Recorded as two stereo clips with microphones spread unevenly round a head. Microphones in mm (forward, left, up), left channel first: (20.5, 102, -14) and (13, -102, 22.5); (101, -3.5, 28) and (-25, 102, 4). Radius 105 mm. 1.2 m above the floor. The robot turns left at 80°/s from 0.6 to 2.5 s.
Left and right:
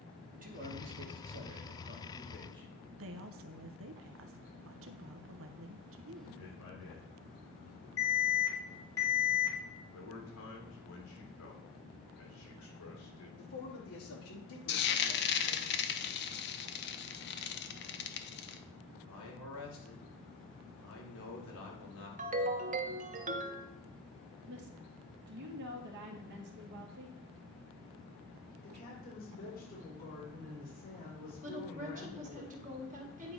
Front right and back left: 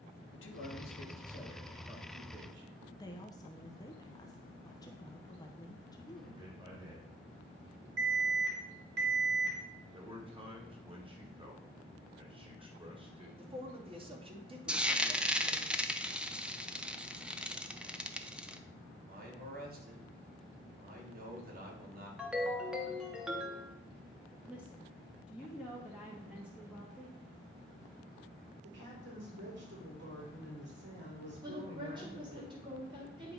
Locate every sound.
0.3 s a man speaking: 40° right, 2 m; by 2.9 s 170° left, 2 m
3.0 s a woman speaking: 115° right, 0.8 m
6.2 s a man speaking: 75° left, 4 m
8.0 s an alarm: 160° left, 3.5 m
9.9 s a man speaking: 80° left, 3.5 m
13.4 s a man speaking: 85° left, 3 m
14.7 s frying: 60° left, 0.9 m
18.9 s a man speaking: 110° left, 3 m
22.2 s a ringtone: 130° right, 0.8 m
24.5 s a woman speaking: 135° right, 1.4 m
28.6 s a woman speaking: 135° left, 4.5 m
31.4 s a woman speaking: 150° right, 2.5 m